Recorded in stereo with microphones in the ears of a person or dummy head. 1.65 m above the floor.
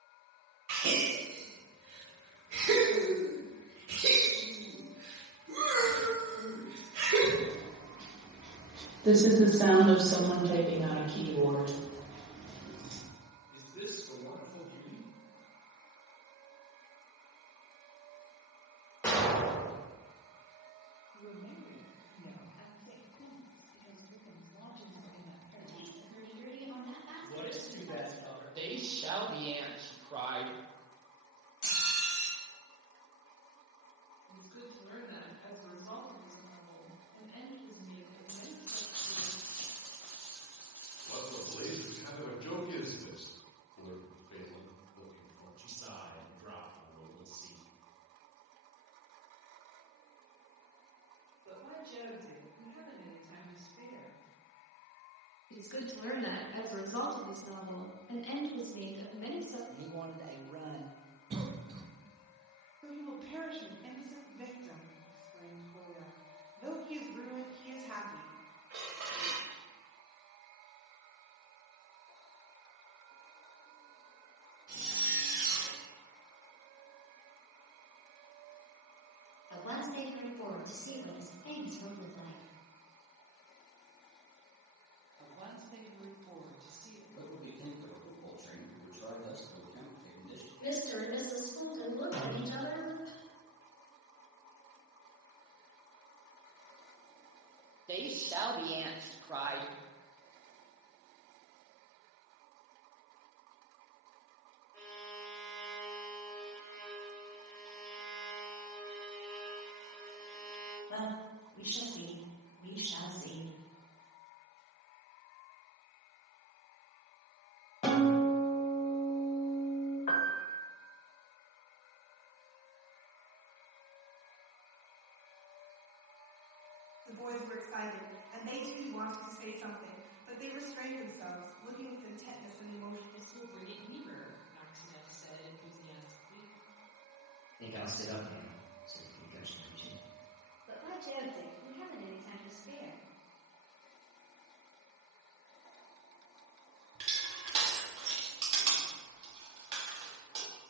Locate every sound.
0.7 s a gasp: 45° right (ahead or behind), 1.9 m
7.2 s typing on a keyboard: 15° right (ahead or behind), 1.0 m
13.5 s a man speaking: 60° left (ahead or behind), 2.0 m
19.0 s an explosion: 15° left (ahead or behind), 1.1 m
21.1 s a woman speaking: 45° left (ahead or behind), 0.8 m
25.6 s a woman speaking: 70° right (ahead or behind), 1.0 m
27.2 s a woman speaking: 60° left (ahead or behind), 1.6 m
28.6 s a woman speaking: 20° right (ahead or behind), 0.8 m
31.6 s dishes clattering: 65° left (ahead or behind), 2.0 m
34.3 s a woman speaking: 75° left (ahead or behind), 1.9 m
38.3 s frying: 25° left (ahead or behind), 1.0 m
41.0 s a man speaking: 75° left (ahead or behind), 1.2 m
45.6 s a man speaking: 75° right (ahead or behind), 1.4 m
51.5 s a woman speaking: 60° right (ahead or behind), 1.4 m
55.5 s a woman speaking: 60° left (ahead or behind), 1.0 m
59.7 s a man speaking: 50° right (ahead or behind), 0.5 m
61.3 s a cough: 30° right (ahead or behind), 0.6 m
62.8 s a woman speaking: 5° right (ahead or behind), 0.7 m
68.7 s dishes clattering: 35° right (ahead or behind), 0.8 m
74.7 s a zipper: 20° right (ahead or behind), 1.6 m
79.5 s a woman speaking: 85° left, 1.3 m
85.2 s a woman speaking: 30° right (ahead or behind), 0.7 m
87.1 s a man speaking: 55° left (ahead or behind), 1.8 m
90.6 s a woman speaking: 80° left, 1.6 m
92.1 s a snare drum: 90° left, 1.4 m
97.9 s a woman speaking: 10° right (ahead or behind), 0.6 m
104.7 s a violin: 10° left (ahead or behind), 0.8 m
110.9 s a woman speaking: 70° left (ahead or behind), 1.5 m
117.8 s a guitar: 35° left (ahead or behind), 1.2 m
120.1 s a piano: 35° left (ahead or behind), 0.5 m
127.0 s a woman speaking: 60° right (ahead or behind), 1.6 m
133.1 s a woman speaking: 70° left (ahead or behind), 1.0 m
137.6 s a man speaking: 75° left (ahead or behind), 1.8 m
140.7 s a woman speaking: 55° right (ahead or behind), 0.9 m
146.9 s crushing: 25° right (ahead or behind), 0.8 m